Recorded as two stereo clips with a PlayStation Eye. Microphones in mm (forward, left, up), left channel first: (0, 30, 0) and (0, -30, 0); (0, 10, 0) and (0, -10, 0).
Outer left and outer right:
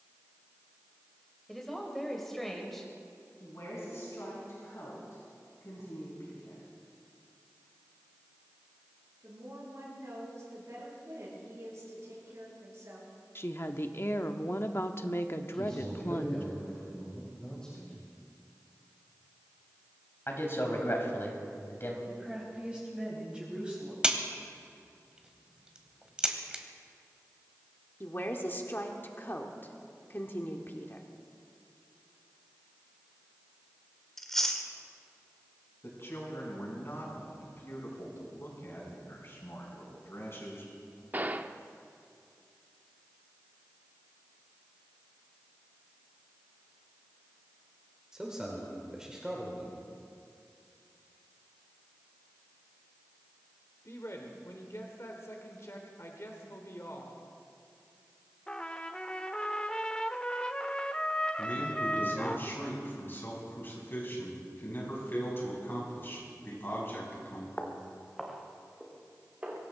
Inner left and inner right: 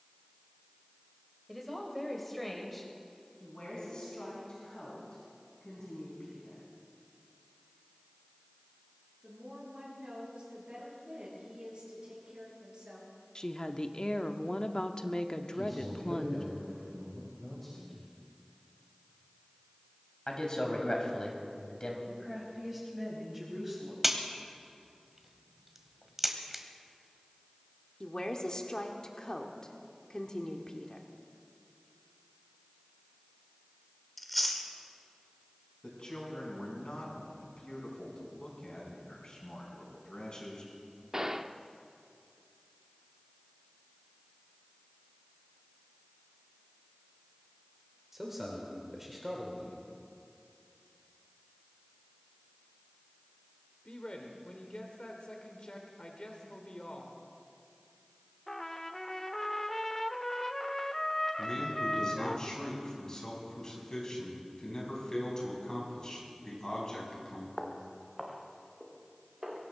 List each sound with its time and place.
1.5 s a woman speaking: 5° left (ahead or behind), 2 m
3.4 s a woman speaking: 50° left (ahead or behind), 4.5 m
9.2 s a woman speaking: 55° right (ahead or behind), 8 m
13.3 s a woman speaking: 40° left (ahead or behind), 0.9 m
15.4 s a man speaking: 15° left (ahead or behind), 3 m
20.3 s a man speaking: 40° left (ahead or behind), 3 m
22.1 s a woman speaking: 20° right (ahead or behind), 4.5 m
24.0 s a crack: 15° right (ahead or behind), 1.5 m
28.0 s a woman speaking: 40° left (ahead or behind), 1.3 m
34.2 s chewing: 5° left (ahead or behind), 1.5 m
35.8 s a man speaking: 45° left (ahead or behind), 5 m
41.1 s a gunshot: 30° right (ahead or behind), 0.6 m
48.1 s a man speaking: 10° right (ahead or behind), 2.5 m
53.9 s a man speaking: 55° left (ahead or behind), 1.8 m
58.5 s a trumpet: 15° left (ahead or behind), 0.6 m
61.4 s a man speaking: 40° left (ahead or behind), 5 m
67.6 s footsteps: 20° left (ahead or behind), 2.5 m; by 69.6 s 25° right (ahead or behind), 4.5 m